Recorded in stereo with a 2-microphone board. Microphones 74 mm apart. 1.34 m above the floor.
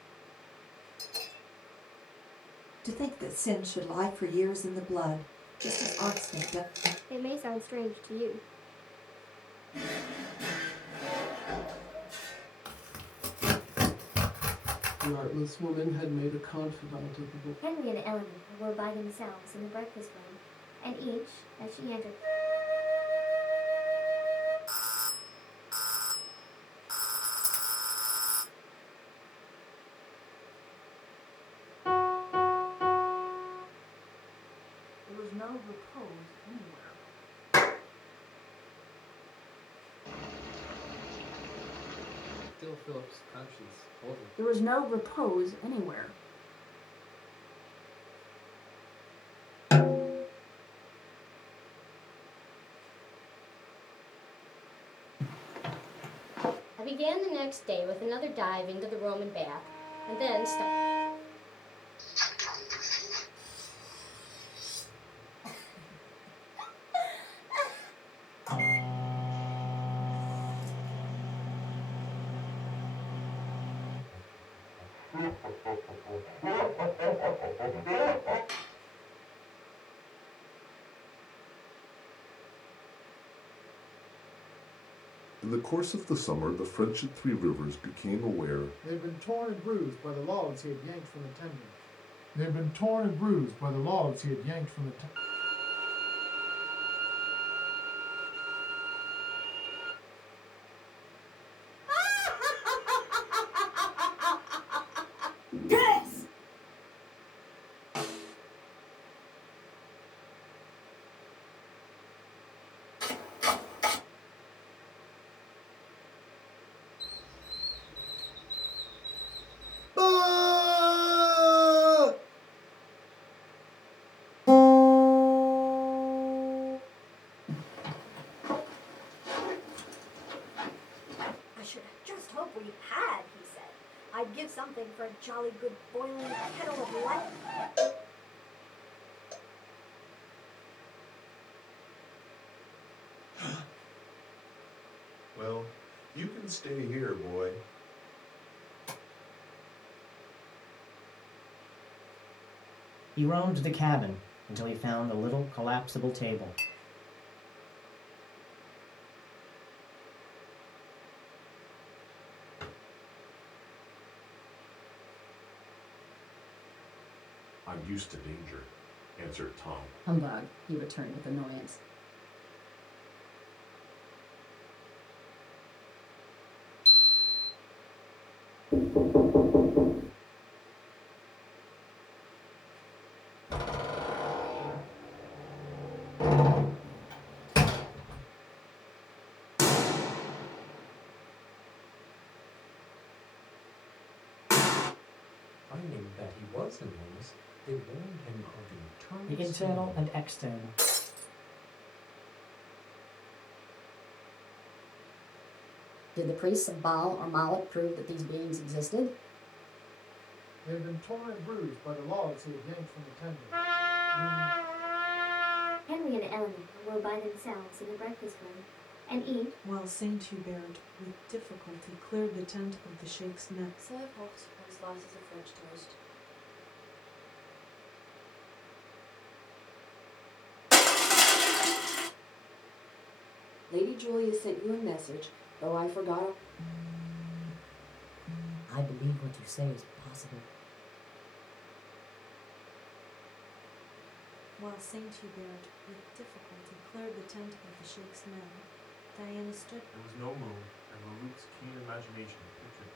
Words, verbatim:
To think that sin should lie for years in the blood, just as oxen do. It may sound strange to you. The artless woman had made a confidant of the book. Henry and Ellen were by themselves in the breakfast room, and each, as she entered, there was no repose anywhere. Still Philip's conscience told him. There was no repose anywhere. I began the next day with another dive into the Roman bath, and then stopped. In the course of the summer, the French at Three Rivers became aware they had been torn and bruised by the logs he had yanked from the tender. They had been torn and bruised by the logs he had yanked from the tender. I'd give something for a jolly good boiling kettle of life. Well, you can stay here, boy. He roamed the cabin until he found the little collapsible table. I'm used to danger, answered Tom. Humbug, he returned with annoyance. Finding that he was enormous, they warned him of the eternal internal and external. Did the priests of Baal or Moloch prove that these beings existed? They had been torn and bruised by the logs he had yanked from the tender. Mm. Henry and Ellen were by themselves in the breakfast room, and each, while Saint Hubert with difficulty cleared the tent of the Sheikh's net, served hot and slices of French toast. Lady Julia sent you a message, though I forgot. I believe what you say is possible. While Saint Hubert with difficulty cleared the tent of the Sheikh's men, Diana stood. There was no moon, and Marouk's keen imagination pictured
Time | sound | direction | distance
1.0 | a bell | 50° right (ahead or behind) | 0.7 m
2.8 | a woman speaking | 40° left (ahead or behind) | 1.2 m
5.6 | a squeak | 45° right (ahead or behind) | 0.6 m
7.1 | a woman speaking | 25° right (ahead or behind) | 0.5 m
9.7 | a drawer | centre (ahead or behind) | 2.5 m
12.7 | tearing paper | 20° right (ahead or behind) | 1.0 m
15.0 | a woman speaking | 70° left (ahead or behind) | 1.4 m
17.6 | a woman speaking | 30° left (ahead or behind) | 1.5 m
22.2 | a flute | 45° right (ahead or behind) | 0.7 m
24.7 | a doorbell | 60° right (ahead or behind) | 0.8 m
27.4 | a dropped coin | 35° left (ahead or behind) | 1.1 m
31.9 | a piano | 30° left (ahead or behind) | 1.9 m
35.1 | a woman speaking | 5° left (ahead or behind) | 1.7 m
37.5 | a clap | 45° left (ahead or behind) | 0.7 m
40.0 | boiling | 30° left (ahead or behind) | 1.0 m
42.6 | a man speaking | 15° left (ahead or behind) | 1.0 m
44.4 | a woman speaking | 60° left (ahead or behind) | 0.7 m
49.7 | a snare drum | 35° left (ahead or behind) | 0.7 m
55.2 | a zipper | centre (ahead or behind) | 0.7 m
56.8 | a woman speaking | 10° right (ahead or behind) | 0.9 m
59.6 | a violin | 45° left (ahead or behind) | 2.5 m
62.0 | scissors | 35° left (ahead or behind) | 2.5 m
63.4 | cutlery clinking | 70° left (ahead or behind) | 1.3 m
65.4 | a giggle | 45° left (ahead or behind) | 1.6 m
68.5 | a microwave | 45° left (ahead or behind) | 0.9 m
74.1 | laughter | 45° left (ahead or behind) | 2.5 m
78.5 | dishes clattering | 5° right (ahead or behind) | 1.1 m
85.4 | a man speaking | 45° left (ahead or behind) | 0.6 m
88.8 | a man speaking | 50° left (ahead or behind) | 1.1 m
92.3 | a man speaking | 25° left (ahead or behind) | 0.8 m
95.2 | a violin | 5° right (ahead or behind) | 0.9 m
101.9 | laughter | 5° left (ahead or behind) | 2 m
105.5 | a shout | 45° left (ahead or behind) | 1.2 m
108.0 | a snare drum | 10° right (ahead or behind) | 0.7 m
113.0 | chopping | 70° left (ahead or behind) | 1.6 m
117.0 | a squeak | 20° left (ahead or behind) | 1.3 m
120.0 | a scream | 50° right (ahead or behind) | 0.6 m
124.5 | a guitar | 60° left (ahead or behind) | 1.3 m
127.5 | a zipper | 55° left (ahead or behind) | 1.5 m
131.6 | a woman speaking | 15° left (ahead or behind) | 1.1 m
136.2 | a bird | 10° left (ahead or behind) | 0.7 m
137.8 | a cowbell | 15° left (ahead or behind) | 1.9 m
143.3 | a gasp | 45° left (ahead or behind) | 1.0 m
145.3 | a man speaking | 30° left (ahead or behind) | 2.5 m
148.9 | tapping | 15° left (ahead or behind) | 1.8 m
153.2 | a man speaking | 50° left (ahead or behind) | 0.8 m
156.6 | a clink | 10° left (ahead or behind) | 1.3 m
162.6 | a drawer | 45° left (ahead or behind) | 2.5 m
167.7 | a man speaking | 5° left (ahead or behind) | 1.0 m
170.1 | a woman speaking | 70° right (ahead or behind) | 0.7 m
176.8 | a chime | 25° left (ahead or behind) | 0.8 m
178.7 | knocking | 60° left (ahead or behind) | 1.1 m
183.5 | a door slam | 70° left (ahead or behind) | 1.5 m
189.6 | a pop | 40° left (ahead or behind) | 0.7 m
195.7 | a man speaking | 5° left (ahead or behind) | 1.4 m
199.3 | a man speaking | 20° left (ahead or behind) | 1.6 m
200.8 | breaking glass | 20° left (ahead or behind) | 2 m
206.2 | a woman speaking | 50° left (ahead or behind) | 0.9 m
210.6 | a man speaking | 50° left (ahead or behind) | 2 m
213.5 | a trumpet | 20° left (ahead or behind) | 1.7 m
215.9 | a woman speaking | 20° left (ahead or behind) | 1.9 m
219.6 | a woman speaking | 10° left (ahead or behind) | 1.1 m
223.8 | a woman speaking | 5° left (ahead or behind) | 2 m
230.7 | crushing | centre (ahead or behind) | 0.5 m
233.7 | a woman speaking | 80° left | 1.1 m
236.4 | a phone buzzing | centre (ahead or behind) | 0.6 m
238.7 | a man speaking | 40° left (ahead or behind) | 0.7 m
244.6 | a woman speaking | 5° left (ahead or behind) | 0.8 m
249.9 | a man speaking | 45° left (ahead or behind) | 2.5 m